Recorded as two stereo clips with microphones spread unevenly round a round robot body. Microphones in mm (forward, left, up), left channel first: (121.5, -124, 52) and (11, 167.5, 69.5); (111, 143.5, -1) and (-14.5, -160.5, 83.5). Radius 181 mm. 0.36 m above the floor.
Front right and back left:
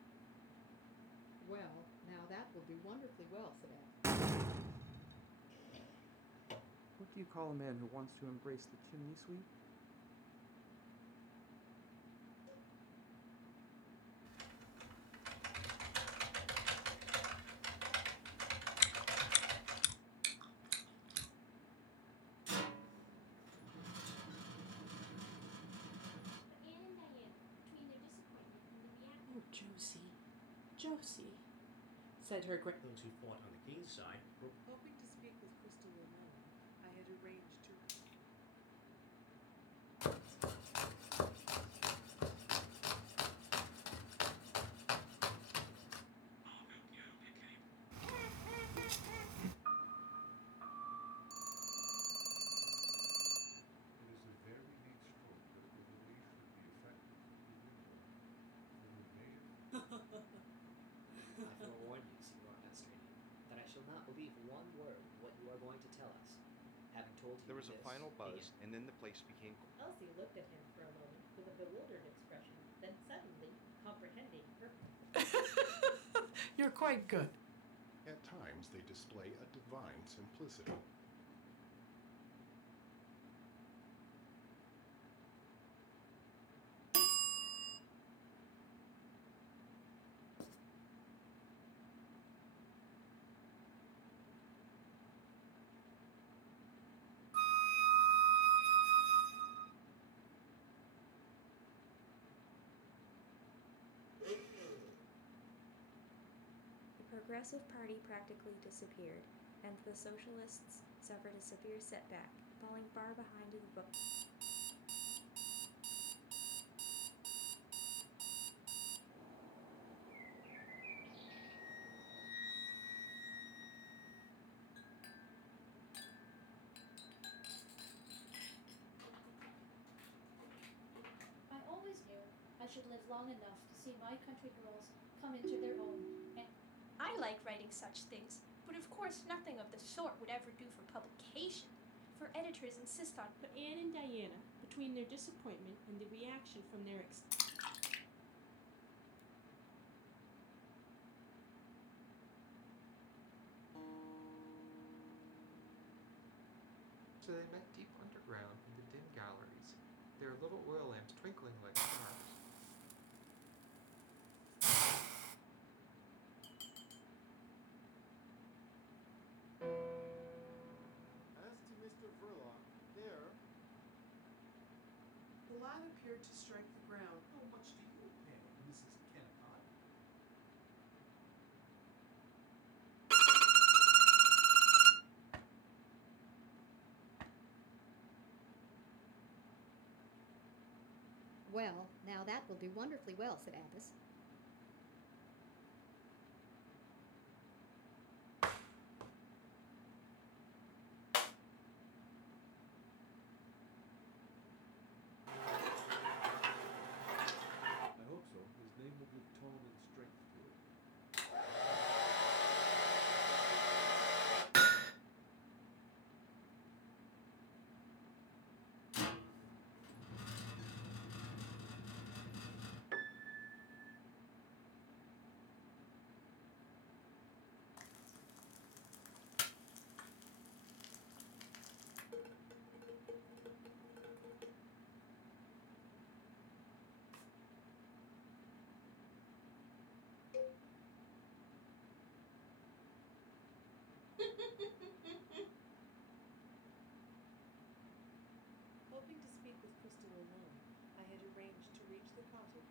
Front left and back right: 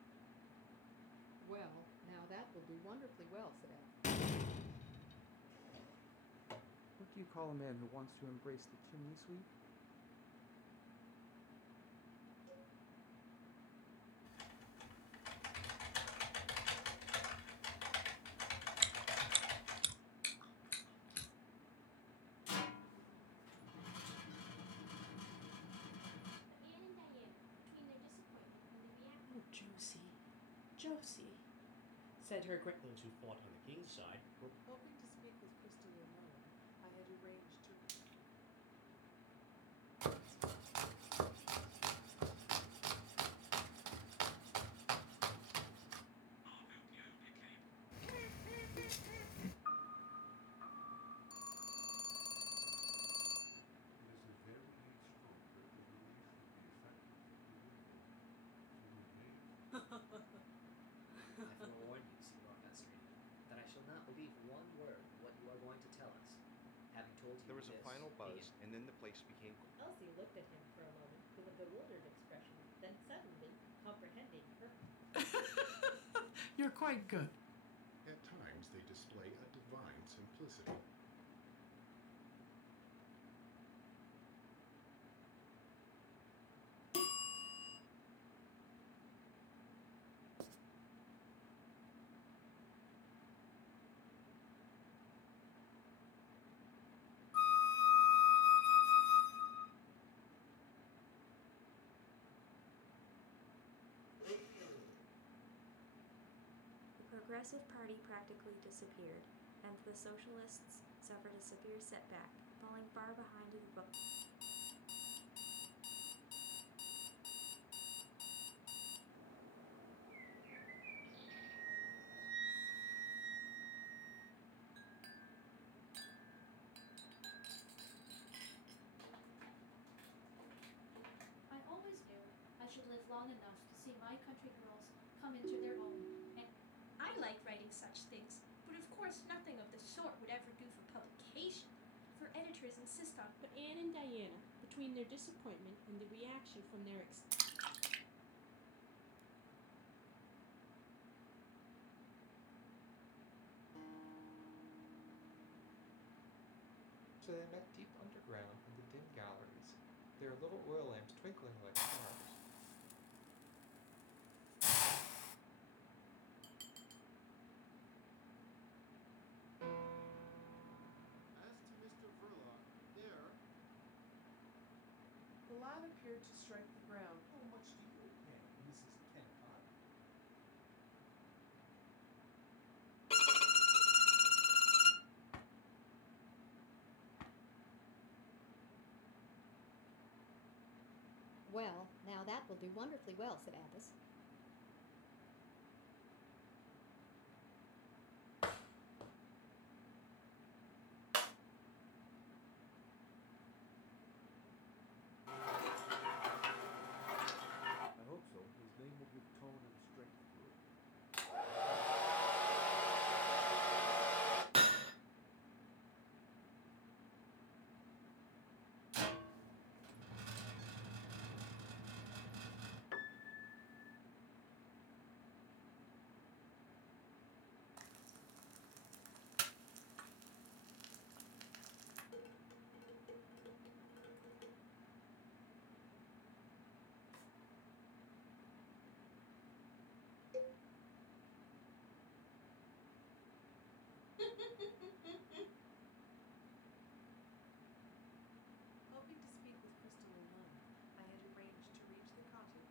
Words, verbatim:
Well, now that will do wonderfully well, said Al. What do you call a man who wants to embrace the chimney sweep? Josie, Josie, said her grand... Those who fought on the king's side were hoping to speak with Crystal alone. I had arranged to... It is a very neat stroke that the relief should be effective for the window. I forewarn you, Signor Castrati, that I shall not believe one word of what you are going to tell us. Having told you There was this, a final buzz, again. And then the place became... Elsie looked at him for a moment with a bewildered expression, then suddenly, comprehending her... You're quite good. At times, they display a divine simplicity. The Progressive Party practically disappeared, and the Socialists suffered a severe setback, falling far behind in the book. I always knew I should live long enough to see my country girls come into their own, and I like writing such things, but of course nothing of the sort would ever do for publication, for editors insist on. But Anne and Diana, between their disappointment and the reaction from their ex- So they met deep underground in the dim galleries, their little oil lamps twinkling like stars. The lad appeared to strike the ground. How much do you pay, Missus Kennicott? Well, now that will do wonderfully well, said Abbess. His name will give tone and strength to it. Hoping to speak with Crystal alone, I had arranged to reach the cottage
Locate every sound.
1.4 s a woman speaking: 90° right, 1.0 m; by 3.9 s 5° left, 1.3 m
4.0 s a door slam: 30° left, 0.6 m
5.5 s a drawer: 5° right, 1.2 m
7.0 s a man speaking: 30° left, 0.8 m
12.5 s a cowbell: 85° right, 2.5 m
14.2 s typing on a keyboard: 65° left, 4.5 m
18.8 s chewing: 30° right, 0.7 m
20.2 s chewing: 155° left, 1.2 m
22.5 s a rattle: 60° left, 3.5 m
26.5 s a woman speaking: 85° right, 1.4 m
29.3 s a woman speaking: 40° left, 1.6 m
32.8 s a man speaking: 35° right, 1.9 m
34.7 s a woman speaking: 90° left, 1.5 m
37.9 s frying: 80° right, 0.9 m
40.0 s chopping: 80° right, 1.0 m
46.5 s whispering: 70° left, 1.8 m
47.9 s a bird: 105° left, 0.8 m
49.6 s a piano: 110° left, 2.5 m
51.3 s a phone ringing: 35° left, 0.6 m
54.0 s a man speaking: 55° left, 2.5 m
59.7 s laughter: 120° left, 1.3 m
61.5 s a man speaking: 50° left, 1.8 m
67.5 s a man speaking: 20° left, 0.8 m
69.8 s a woman speaking: 170° left, 1.1 m
74.8 s a giggle: 115° left, 0.7 m
78.0 s a man speaking: 150° right, 1.2 m
80.7 s knocking: 60° left, 4 m
86.9 s a bell: 145° left, 0.5 m
90.4 s writing: 115° right, 0.6 m
97.3 s a flute: 110° left, 0.7 m
104.2 s a blender: 75° left, 2.5 m
107.0 s a woman speaking: 70° right, 1.0 m
113.9 s an alarm clock: 105° left, 1.1 m
119.1 s a bird: 175° right, 2 m
121.3 s a flute: 100° right, 1.2 m
124.8 s a clink: 80° right, 1.8 m
129.0 s a rattle: 110° right, 3.5 m
131.5 s a woman speaking: 40° left, 2.5 m
135.4 s a ringtone: 165° left, 0.5 m
137.0 s a woman speaking: 20° left, 2.5 m
143.4 s a woman speaking: 165° left, 1.0 m
147.3 s a splash: 105° right, 0.8 m
153.8 s a guitar: straight ahead, 1.5 m
157.2 s a man speaking: 105° left, 1.7 m
161.8 s a hiss: 80° left, 0.8 m
166.4 s dishes clattering: 40° right, 1.6 m
169.6 s a piano: 160° right, 0.6 m
171.3 s a man speaking: 140° right, 1.4 m
175.5 s a woman speaking: 155° left, 2 m
177.3 s a man speaking: 160° left, 2 m
183.1 s a violin: 105° left, 0.6 m
185.3 s a drawer: 105° left, 1.0 m
191.5 s a woman speaking: 70° left, 0.9 m
198.4 s a door slam: 130° left, 1.2 m
201.1 s breaking glass: 60° right, 1.5 m
205.3 s dishes clattering: 90° left, 2 m
208.0 s a man speaking: 110° left, 0.8 m
211.1 s a hair dryer: 15° right, 1.7 m
214.5 s hammering: 165° left, 1.1 m
218.9 s a rattle: 120° right, 1.4 m
222.9 s a piano: 60° left, 0.6 m
227.8 s frying: 105° right, 1.2 m
232.1 s dishes clattering: 25° left, 2.0 m
237.1 s a drawer: 150° left, 3 m
240.3 s a cowbell: 30° right, 1.3 m
244.2 s laughter: 75° left, 2.5 m
248.9 s a woman speaking: 45° left, 1.5 m